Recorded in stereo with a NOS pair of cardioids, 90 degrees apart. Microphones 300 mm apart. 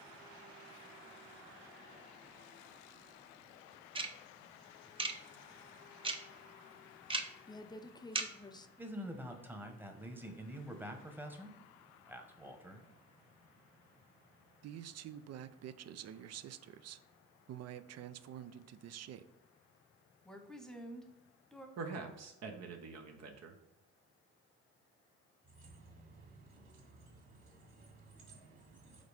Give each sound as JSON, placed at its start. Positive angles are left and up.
{"t": 4.0, "sound": "ticking", "azimuth_deg": -20, "distance_m": 0.7}
{"t": 7.5, "sound": "a woman speaking", "azimuth_deg": 15, "distance_m": 0.6}
{"t": 8.8, "sound": "a man speaking", "azimuth_deg": -5, "distance_m": 1.0}
{"t": 14.6, "sound": "a man speaking", "azimuth_deg": -60, "distance_m": 0.5}
{"t": 20.2, "sound": "a woman speaking", "azimuth_deg": 0, "distance_m": 1.0}
{"t": 21.8, "sound": "a man speaking", "azimuth_deg": -60, "distance_m": 0.9}
{"t": 25.4, "sound": "keys jangling", "azimuth_deg": -45, "distance_m": 2.5}